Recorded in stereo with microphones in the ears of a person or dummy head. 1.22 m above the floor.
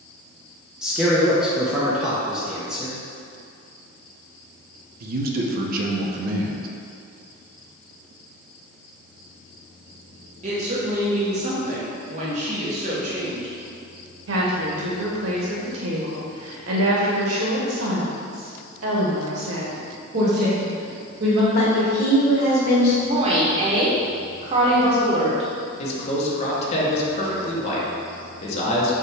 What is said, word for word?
Scary looks for Farmer Toff was the answer. He used it for general command. It certainly means something when she is so changed. Catherine took her place at the table, and after a short silence, Eleanor said, "Poor thing, we must..." "But if he who has been..." "Point, eh?" Connie was alert. His close-cropped head was perfectly white. His eyes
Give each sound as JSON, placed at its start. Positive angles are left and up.
{"t": 0.8, "sound": "a man speaking", "side_deg": -5, "distance_m": 0.6}
{"t": 5.0, "sound": "a man speaking", "side_deg": -50, "distance_m": 0.6}
{"t": 10.4, "sound": "a woman speaking", "side_deg": -40, "distance_m": 0.8}
{"t": 14.3, "sound": "a woman speaking", "side_deg": -70, "distance_m": 0.9}
{"t": 20.1, "sound": "a woman speaking", "side_deg": -65, "distance_m": 1.6}
{"t": 21.5, "sound": "a woman speaking", "side_deg": 55, "distance_m": 1.8}
{"t": 23.0, "sound": "a woman speaking", "side_deg": -25, "distance_m": 0.6}
{"t": 25.8, "sound": "a man speaking", "side_deg": 35, "distance_m": 0.7}